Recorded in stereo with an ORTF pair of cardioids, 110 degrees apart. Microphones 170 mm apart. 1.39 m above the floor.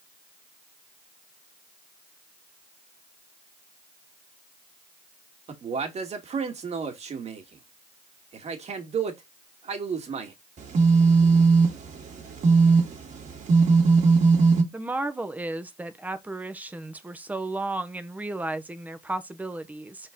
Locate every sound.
5.5 s a man speaking: 40° right, 2.5 m
10.6 s a phone buzzing: 45° right, 2.5 m
14.7 s a woman speaking: 10° right, 1.1 m